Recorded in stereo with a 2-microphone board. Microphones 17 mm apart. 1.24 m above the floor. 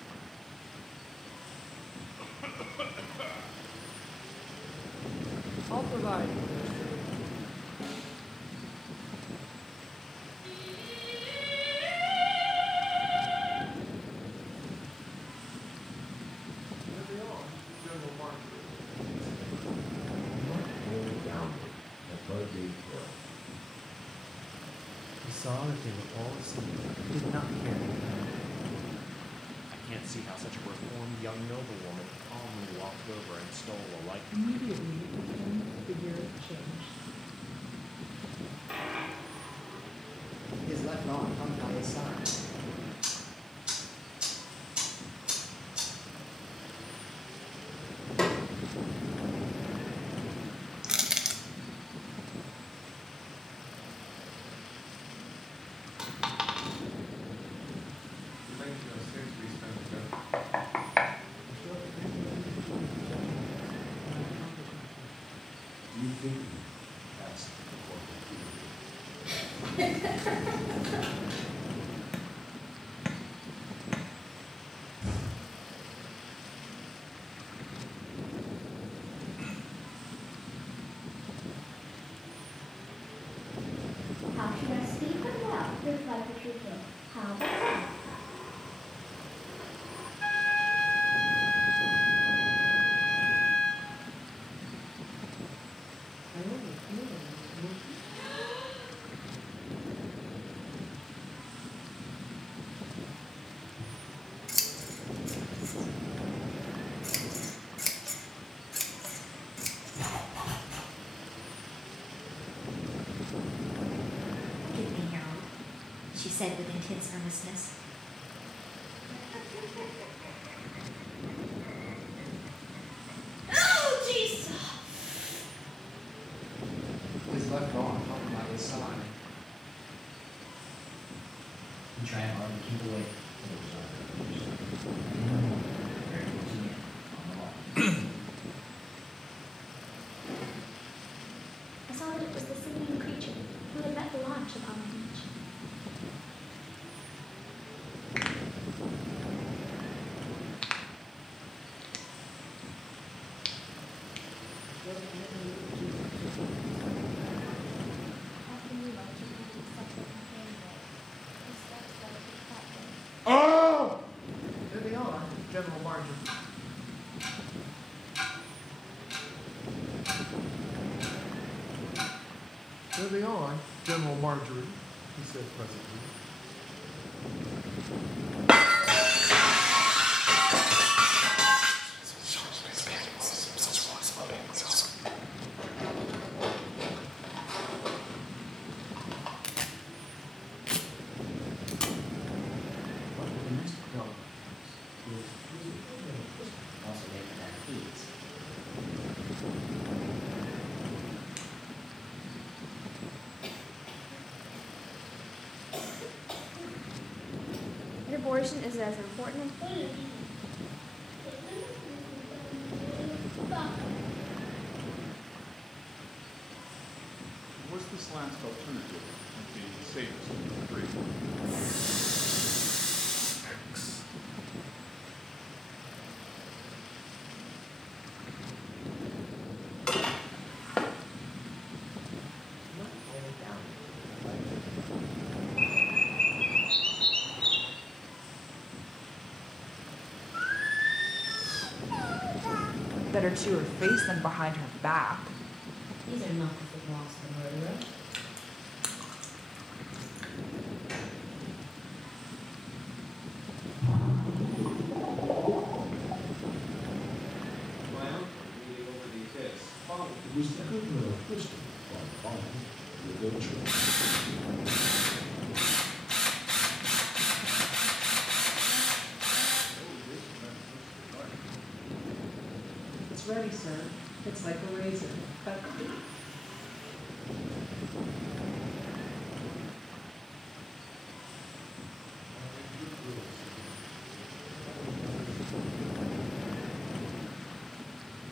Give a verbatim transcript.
I'll provide. He saw that they were all asleep, but did not care. I can't see how such a reformed young noblewoman calmly walked over and stole a light. Immediately, the figure changed. His left arm hung by his side. That's how should I speak without? Replied the true king. How about that? She said with intense earnestness. Oh, Jesus! His left arm hung by his side. He tried hard to keep away. I saw that it was the singing creature who had met the launch upon the beach. Oh! There they are, General Marjorie. There they are, General Marjorie, he said presently. Abortion is as important. What's this last alternative being the safest of the three? X. Better to her face than behind her back. These are not the footballs of the murderer. Well, reading over these hits. Oh, it was the governor of Bristol, by the adulterer. Ready, sir. It's like a razor. Cut.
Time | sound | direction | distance
2.2 | a cough | 50° left (ahead or behind) | 0.8 m
5.7 | a woman speaking | 55° left (ahead or behind) | 0.6 m
7.8 | a snare drum | 5° right (ahead or behind) | 1.0 m
10.4 | singing | 60° right (ahead or behind) | 3 m
16.9 | a man speaking | 10° right (ahead or behind) | 1.2 m
20.3 | a man speaking | 60° left (ahead or behind) | 1.9 m
25.2 | a man speaking | 65° right (ahead or behind) | 0.9 m
29.7 | a man speaking | 25° left (ahead or behind) | 0.8 m
34.3 | a woman speaking | 75° right (ahead or behind) | 1.2 m
38.7 | a dropped coin | 65° right (ahead or behind) | 1.4 m
40.7 | a man speaking | 45° left (ahead or behind) | 1.3 m
42.2 | ticking | 80° right | 3 m
48.2 | a snare drum | 35° left (ahead or behind) | 1.5 m
50.8 | crushing | 35° right (ahead or behind) | 0.5 m
56.0 | a dropped coin | 40° right (ahead or behind) | 0.6 m
58.5 | a man speaking | 65° right (ahead or behind) | 2.5 m
60.1 | knocking | 65° left (ahead or behind) | 0.6 m
61.5 | a man speaking | 60° right (ahead or behind) | 0.9 m
65.9 | a man speaking | 50° right (ahead or behind) | 1.8 m
69.2 | a giggle | 65° right (ahead or behind) | 3 m
72.1 | hammering | 5° left (ahead or behind) | 0.6 m
75.0 | an explosion | 45° right (ahead or behind) | 2.5 m
79.4 | throat clearing | 55° left (ahead or behind) | 1.0 m
84.3 | a woman speaking | 85° right | 1.9 m
87.4 | a dropped coin | 50° left (ahead or behind) | 1.3 m
90.2 | a flute | 70° left (ahead or behind) | 0.7 m
96.3 | a woman speaking | 70° right (ahead or behind) | 1.8 m
97.8 | a gasp | 30° left (ahead or behind) | 1.3 m
103.8 | scissors | 10° left (ahead or behind) | 0.7 m
110.0 | a zipper | 50° right (ahead or behind) | 4 m
114.6 | a woman speaking | 65° right (ahead or behind) | 1.3 m
119.1 | laughter | 65° right (ahead or behind) | 3 m
123.4 | a shout | 85° right | 2.5 m
127.3 | a man speaking | 35° right (ahead or behind) | 2 m
131.9 | a man speaking | 70° right (ahead or behind) | 3 m
137.8 | throat clearing | 30° left (ahead or behind) | 0.5 m
140.2 | a drawer | 35° left (ahead or behind) | 0.8 m
141.9 | a woman speaking | 65° left (ahead or behind) | 1.3 m
148.2 | a pop | 60° left (ahead or behind) | 0.6 m
154.7 | a man speaking | 10° right (ahead or behind) | 1.4 m
158.5 | a woman speaking | 40° left (ahead or behind) | 1.1 m
163.3 | a scream | 10° right (ahead or behind) | 1.1 m
164.7 | a man speaking | 85° left | 1.3 m
166.2 | ticking | 25° right (ahead or behind) | 1.2 m
173.0 | a man speaking | 85° right | 0.7 m
178.5 | breaking glass | 60° right (ahead or behind) | 0.7 m
181.8 | whispering | 30° right (ahead or behind) | 0.7 m
185.0 | dishes clattering | 35° left (ahead or behind) | 1.0 m
189.4 | tearing paper | 50° left (ahead or behind) | 0.5 m
193.2 | a man speaking | 70° right (ahead or behind) | 1.7 m
195.4 | a man speaking | 55° right (ahead or behind) | 3.5 m
196.8 | a man speaking | 30° right (ahead or behind) | 1.2 m
201.4 | a crack | 50° right (ahead or behind) | 0.8 m
203.4 | a cough | 45° left (ahead or behind) | 1.6 m
208.1 | a woman speaking | 5° right (ahead or behind) | 0.5 m
209.6 | a child speaking | 50° right (ahead or behind) | 2.5 m
217.6 | a man speaking | 50° right (ahead or behind) | 1.0 m
221.4 | a running tap | 70° left (ahead or behind) | 1.9 m
223.4 | whispering | 20° left (ahead or behind) | 0.6 m
229.9 | dishes clattering | 65° left (ahead or behind) | 0.9 m
232.7 | a man speaking | 60° left (ahead or behind) | 1.3 m
235.6 | a bird | 75° left (ahead or behind) | 0.6 m
240.3 | singing | 5° right (ahead or behind) | 0.6 m
243.1 | a woman speaking | 30° right (ahead or behind) | 0.5 m
246.1 | a woman speaking | 55° right (ahead or behind) | 4 m
247.8 | chewing | 50° right (ahead or behind) | 0.7 m
250.9 | a gunshot | 25° left (ahead or behind) | 1.5 m
253.8 | a splash | 15° left (ahead or behind) | 0.8 m
257.9 | a man speaking | 80° right | 2.0 m
260.2 | a man speaking | 45° left (ahead or behind) | 1.8 m
263.6 | a drill | 45° left (ahead or behind) | 1.0 m
269.7 | a man speaking | 35° right (ahead or behind) | 1.3 m
273.1 | a woman speaking | 35° left (ahead or behind) | 1.2 m
275.6 | a toilet flushing | 55° right (ahead or behind) | 4 m
282.3 | a man speaking | 55° right (ahead or behind) | 2.5 m